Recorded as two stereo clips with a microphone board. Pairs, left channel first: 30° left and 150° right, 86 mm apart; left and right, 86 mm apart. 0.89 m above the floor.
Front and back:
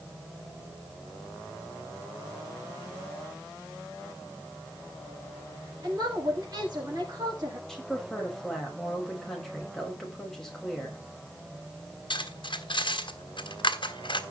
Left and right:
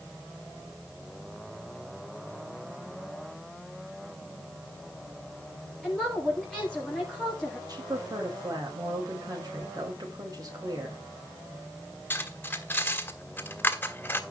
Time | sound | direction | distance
5.8 | a woman speaking | 175° left | 5.5 m
7.7 | a woman speaking | 55° right | 6 m
12.1 | cutlery clinking | 25° left | 1.9 m